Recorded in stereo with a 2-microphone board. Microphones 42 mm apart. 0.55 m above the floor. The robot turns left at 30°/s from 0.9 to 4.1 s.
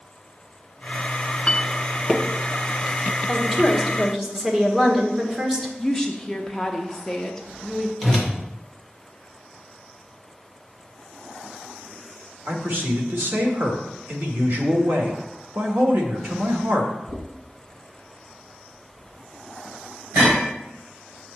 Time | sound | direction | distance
1.5 | a clink | 25° left (ahead or behind) | 0.5 m
3.3 | a woman speaking | 10° left (ahead or behind) | 1.4 m
5.8 | a woman speaking | 10° left (ahead or behind) | 1.0 m
8.0 | a whoosh | 5° right (ahead or behind) | 1.4 m
12.5 | a man speaking | 55° right (ahead or behind) | 1.5 m
17.1 | knocking | 60° right (ahead or behind) | 3.5 m